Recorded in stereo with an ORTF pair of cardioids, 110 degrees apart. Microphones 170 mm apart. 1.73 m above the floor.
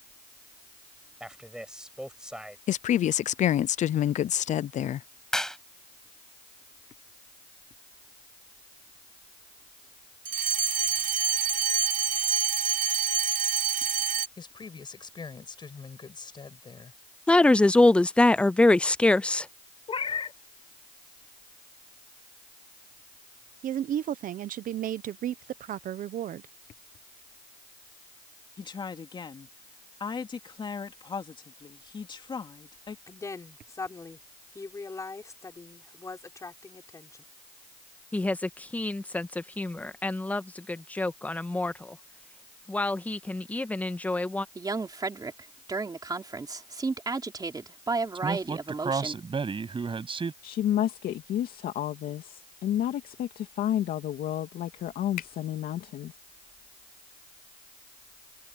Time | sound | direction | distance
1.2 | a man speaking | 5° right | ?
2.7 | a woman speaking | 45° left | ?
5.3 | a clap | 5° left | ?
10.2 | a fire alarm | 55° right | ?
14.4 | a woman speaking | 25° left | ?
17.3 | a woman speaking | 5° left | ?
19.9 | a cat meowing | 35° left | ?
23.6 | a woman speaking | 55° right | ?
28.6 | a woman speaking | 30° left | ?
33.1 | a woman speaking | 20° left | ?
38.1 | a woman speaking | 10° left | ?
44.5 | a woman speaking | 25° right | ?
48.1 | a man speaking | 30° right | ?
50.4 | a woman speaking | 65° left | ?
55.2 | a finger snap | 65° left | ?